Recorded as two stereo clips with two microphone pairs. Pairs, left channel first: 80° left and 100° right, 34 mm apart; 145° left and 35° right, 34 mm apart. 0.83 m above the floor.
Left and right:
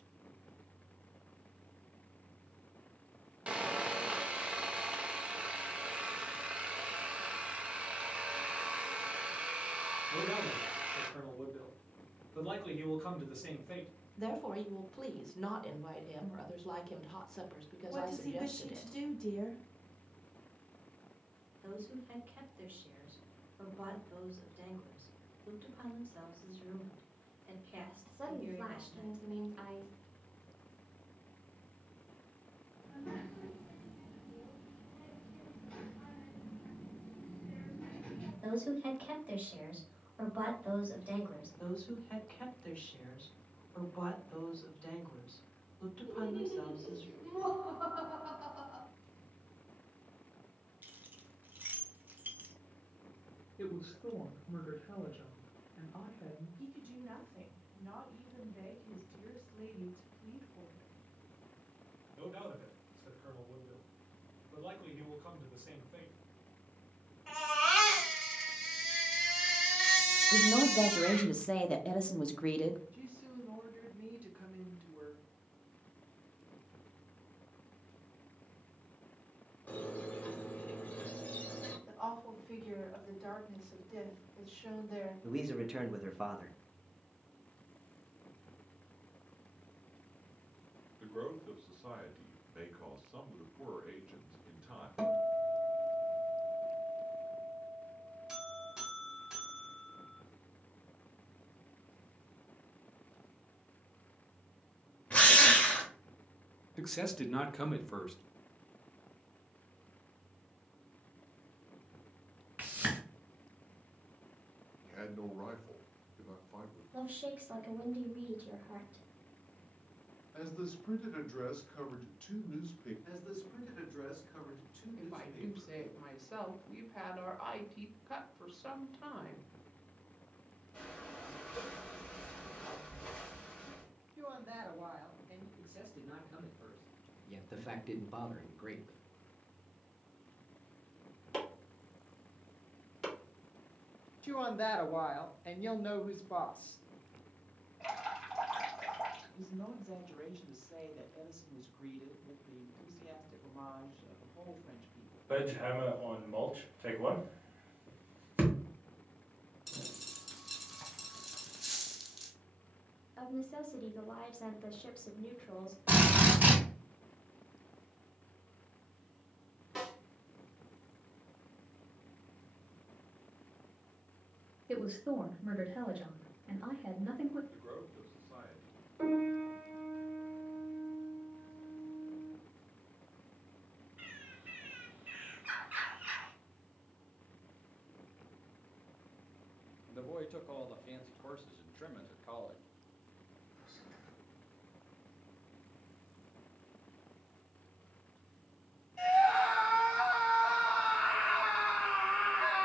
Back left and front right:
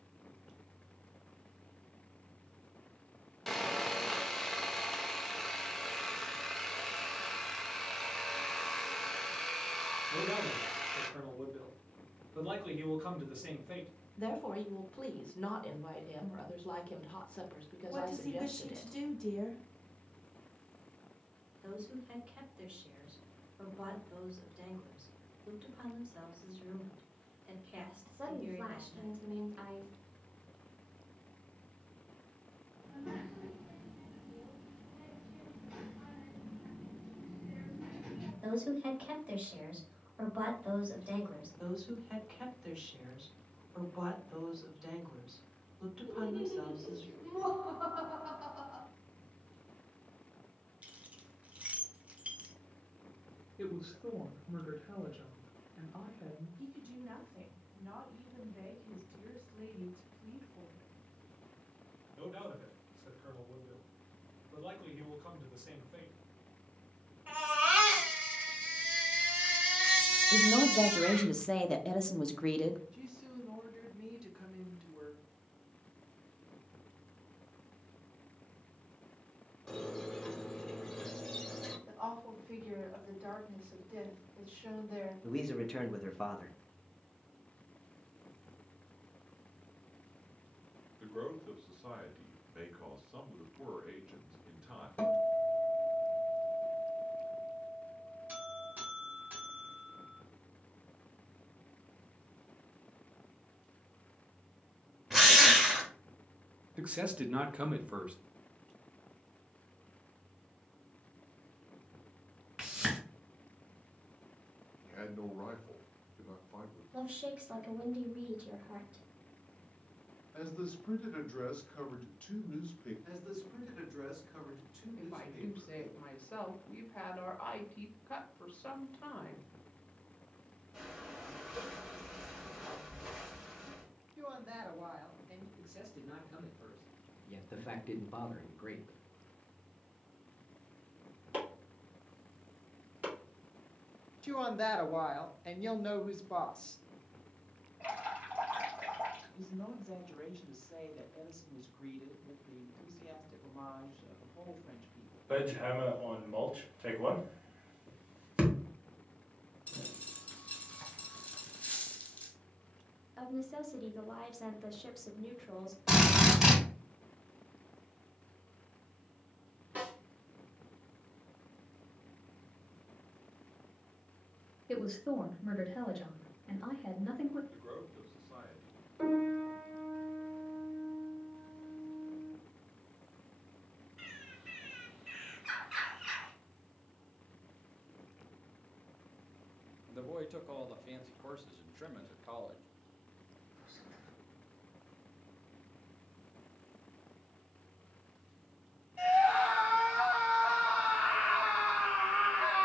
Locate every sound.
3.5 s sawing: 130° right, 0.6 m
10.1 s a man speaking: straight ahead, 1.7 m
14.2 s a woman speaking: 150° left, 0.8 m
17.9 s a woman speaking: 95° left, 0.9 m
21.6 s a woman speaking: 85° right, 1.6 m
28.1 s a woman speaking: 45° right, 1.5 m
32.8 s a child speaking: 25° left, 1.6 m
38.4 s a woman speaking: 65° right, 1.8 m
41.6 s a woman speaking: 30° left, 2 m
46.1 s laughter: 75° right, 1.2 m
50.8 s keys jangling: 80° right, 0.5 m
53.6 s a woman speaking: 50° left, 0.9 m
56.6 s a woman speaking: 65° right, 1.7 m
62.1 s a man speaking: 85° right, 1.4 m
67.3 s a baby crying: 5° right, 2.5 m
70.3 s a woman speaking: 90° left, 0.6 m
72.9 s a woman speaking: 90° right, 1.1 m
79.7 s a squeak: 65° left, 0.8 m
81.9 s a woman speaking: 5° right, 2.5 m
85.2 s a man speaking: 160° right, 0.5 m
91.0 s a man speaking: 75° right, 1.1 m
95.0 s a guitar: 165° right, 1.5 m
98.3 s a buzzer: 25° right, 1.8 m
105.1 s a drill: 40° left, 1.5 m
106.8 s a man speaking: 5° left, 0.6 m
112.6 s a whoosh: 110° right, 2 m
114.8 s a man speaking: 165° left, 1.0 m
116.9 s a woman speaking: 80° right, 1.5 m
120.3 s a man speaking: 120° left, 0.9 m
123.0 s a man speaking: 35° left, 1.9 m
125.0 s a woman speaking: 175° left, 1.1 m
130.7 s breathing: 30° left, 2.0 m
134.2 s a woman speaking: 90° right, 1.0 m
135.6 s a man speaking: 115° right, 1.4 m
137.3 s a man speaking: 175° left, 0.8 m
141.3 s chopping: straight ahead, 2.5 m
144.2 s a woman speaking: 85° left, 0.6 m
147.8 s dripping: 15° right, 2 m
149.3 s a woman speaking: 150° right, 1.0 m
155.3 s hammering: 85° right, 1.3 m
159.7 s a dropped coin: straight behind, 1.8 m
163.2 s a woman speaking: 55° left, 0.8 m
165.9 s a drill: 110° right, 1.9 m
169.8 s a snare drum: 10° right, 2.5 m
174.7 s a woman speaking: 145° right, 1.1 m
177.5 s a man speaking: 100° right, 1.6 m
179.0 s a piano: 105° right, 2.0 m
184.0 s a bird: 115° right, 1.9 m
189.9 s a man speaking: 45° left, 0.6 m
193.6 s whispering: straight ahead, 2 m
199.0 s a scream: 5° left, 2.5 m